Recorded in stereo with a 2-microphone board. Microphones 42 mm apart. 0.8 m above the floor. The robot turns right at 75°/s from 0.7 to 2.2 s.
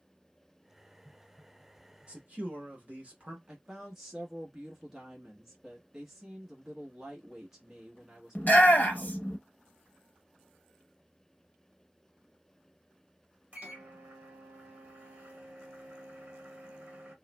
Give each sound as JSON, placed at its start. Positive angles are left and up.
{"t": 2.1, "sound": "a man speaking", "side_deg": -30, "distance_m": 1.0}
{"t": 3.5, "sound": "a woman speaking", "side_deg": -10, "distance_m": 1.0}
{"t": 8.3, "sound": "a shout", "side_deg": 40, "distance_m": 0.6}
{"t": 13.5, "sound": "a microwave", "side_deg": -35, "distance_m": 1.4}